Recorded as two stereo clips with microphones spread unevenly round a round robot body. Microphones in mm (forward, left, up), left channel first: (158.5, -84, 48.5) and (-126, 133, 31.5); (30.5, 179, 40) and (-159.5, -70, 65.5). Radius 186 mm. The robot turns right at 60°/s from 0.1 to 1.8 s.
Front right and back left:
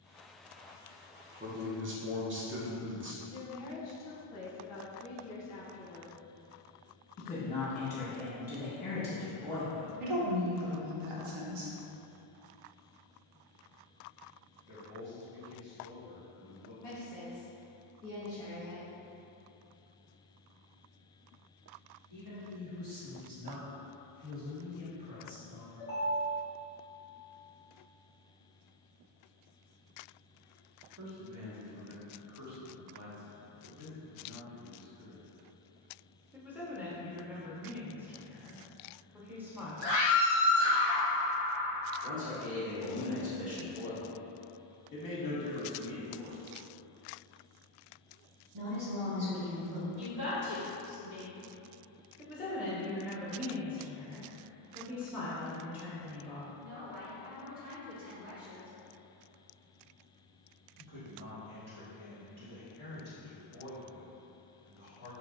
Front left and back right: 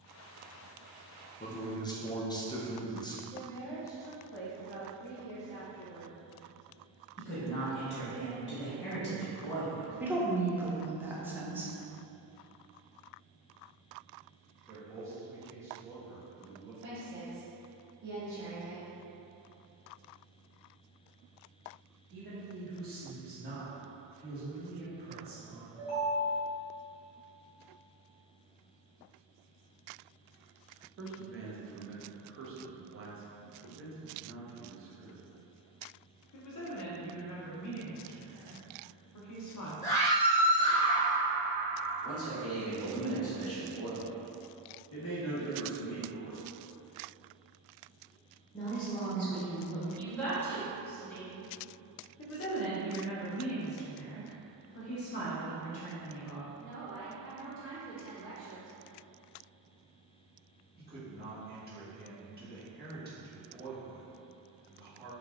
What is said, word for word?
But Louis formed stiff roots. Their marriage took place about three years afterward. He could not enter again into the heritage of boyhood. I don't really believe that in a sense. Their pulses became stronger and the wound. twenty-six. He had a cherry head. Even he who sleeps not feels newly impressed upon him. First advances were met with curses and blasphemy, but Vincent did not think this good. It was evident he remembered meeting Mister Heron, for he smiled. Once I gave a balloon exhibition for them. It made no difference to me, of course. Not as long as we can float. You got to, Sabine. It was evident he remembered meeting Mister Heron, for he smiled and returned the nabob. No, I have no time to attend lectures. He could not enter again into the heritage of boyhood, and the heart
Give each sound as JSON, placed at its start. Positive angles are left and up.
{"t": 1.4, "sound": "a man speaking", "azimuth_deg": 90, "distance_m": 0.6}
{"t": 3.3, "sound": "a woman speaking", "azimuth_deg": -15, "distance_m": 0.7}
{"t": 7.2, "sound": "a man speaking", "azimuth_deg": 20, "distance_m": 0.9}
{"t": 10.0, "sound": "a woman speaking", "azimuth_deg": 145, "distance_m": 0.7}
{"t": 14.7, "sound": "a man speaking", "azimuth_deg": 150, "distance_m": 0.9}
{"t": 16.8, "sound": "a woman speaking", "azimuth_deg": -105, "distance_m": 1.1}
{"t": 22.1, "sound": "a man speaking", "azimuth_deg": 170, "distance_m": 1.7}
{"t": 25.8, "sound": "a ringtone", "azimuth_deg": -115, "distance_m": 1.4}
{"t": 31.0, "sound": "a man speaking", "azimuth_deg": -175, "distance_m": 0.8}
{"t": 36.3, "sound": "a woman speaking", "azimuth_deg": 60, "distance_m": 0.7}
{"t": 39.8, "sound": "a scream", "azimuth_deg": -10, "distance_m": 0.7}
{"t": 42.0, "sound": "a man speaking", "azimuth_deg": 80, "distance_m": 1.1}
{"t": 44.9, "sound": "a man speaking", "azimuth_deg": 20, "distance_m": 0.8}
{"t": 48.5, "sound": "a woman speaking", "azimuth_deg": 115, "distance_m": 1.2}
{"t": 50.0, "sound": "a woman speaking", "azimuth_deg": 135, "distance_m": 1.7}
{"t": 52.2, "sound": "a woman speaking", "azimuth_deg": 60, "distance_m": 0.8}
{"t": 56.6, "sound": "a woman speaking", "azimuth_deg": 180, "distance_m": 1.9}
{"t": 60.8, "sound": "a man speaking", "azimuth_deg": 170, "distance_m": 1.4}